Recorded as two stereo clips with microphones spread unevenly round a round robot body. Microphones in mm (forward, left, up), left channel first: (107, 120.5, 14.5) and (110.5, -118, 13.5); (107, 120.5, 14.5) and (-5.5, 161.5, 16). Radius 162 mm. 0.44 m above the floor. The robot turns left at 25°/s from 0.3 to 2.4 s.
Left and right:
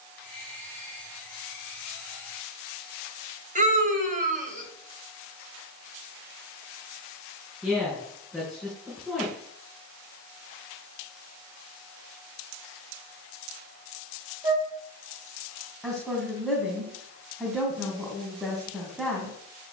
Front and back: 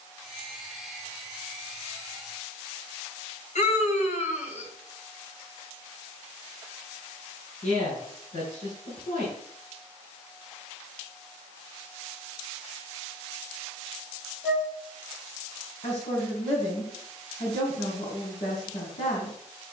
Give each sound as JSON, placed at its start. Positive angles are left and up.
{"t": 3.5, "sound": "a scream", "azimuth_deg": -35, "distance_m": 2.5}
{"t": 7.6, "sound": "a woman speaking", "azimuth_deg": 0, "distance_m": 5.5}
{"t": 14.4, "sound": "a flute", "azimuth_deg": -15, "distance_m": 5.0}
{"t": 15.8, "sound": "a woman speaking", "azimuth_deg": 0, "distance_m": 3.0}